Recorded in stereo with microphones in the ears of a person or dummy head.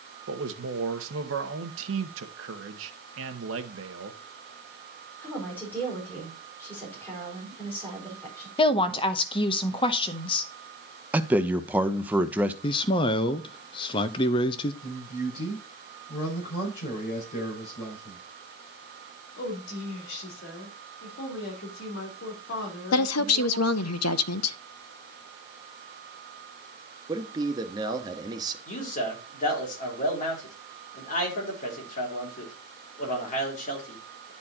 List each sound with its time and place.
0.3 s a man speaking: 70° right (ahead or behind), 1.3 m
5.2 s a woman speaking: 10° left (ahead or behind), 4 m
8.6 s a woman speaking: 30° left (ahead or behind), 1.0 m
11.1 s a man speaking: 5° right (ahead or behind), 0.7 m
12.6 s a man speaking: 20° left (ahead or behind), 0.6 m
14.8 s a man speaking: 45° left (ahead or behind), 6.5 m
19.4 s a woman speaking: 50° left (ahead or behind), 3.5 m
22.9 s a woman speaking: 80° left, 0.6 m
27.1 s a man speaking: 20° right (ahead or behind), 1.0 m
28.7 s a man speaking: 35° left (ahead or behind), 3.5 m